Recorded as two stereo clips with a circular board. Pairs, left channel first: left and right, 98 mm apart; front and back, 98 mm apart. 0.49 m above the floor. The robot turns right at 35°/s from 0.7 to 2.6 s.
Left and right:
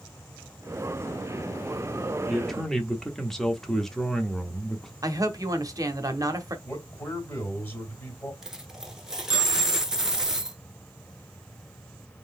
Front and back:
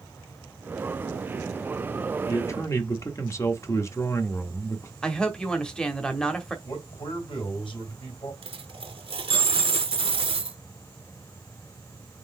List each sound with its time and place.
2.3 s a man speaking: 5° right, 0.8 m; by 4.9 s 10° left, 0.8 m
5.0 s a woman speaking: 75° right, 0.9 m
6.7 s a man speaking: 25° left, 2.5 m
8.4 s a dropped coin: 175° right, 0.9 m